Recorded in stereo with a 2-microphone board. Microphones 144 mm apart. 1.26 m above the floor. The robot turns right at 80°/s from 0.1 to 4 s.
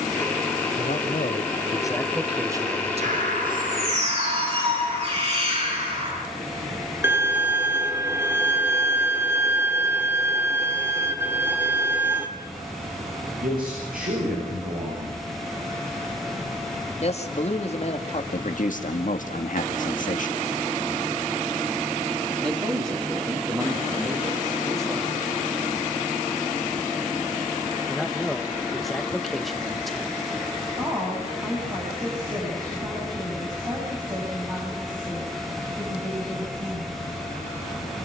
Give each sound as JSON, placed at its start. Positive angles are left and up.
{"t": 0.8, "sound": "a man speaking", "azimuth_deg": 65, "distance_m": 0.8}
{"t": 3.0, "sound": "a bird", "azimuth_deg": -125, "distance_m": 9.0}
{"t": 7.0, "sound": "a violin", "side_deg": -15, "distance_m": 2.5}
{"t": 13.4, "sound": "a man speaking", "side_deg": -75, "distance_m": 7.5}
{"t": 17.0, "sound": "a man speaking", "side_deg": 45, "distance_m": 2.5}
{"t": 18.3, "sound": "a man speaking", "side_deg": 65, "distance_m": 1.9}
{"t": 22.4, "sound": "a man speaking", "side_deg": -25, "distance_m": 3.0}
{"t": 27.9, "sound": "a man speaking", "side_deg": 0, "distance_m": 1.7}
{"t": 30.8, "sound": "a woman speaking", "side_deg": -25, "distance_m": 8.0}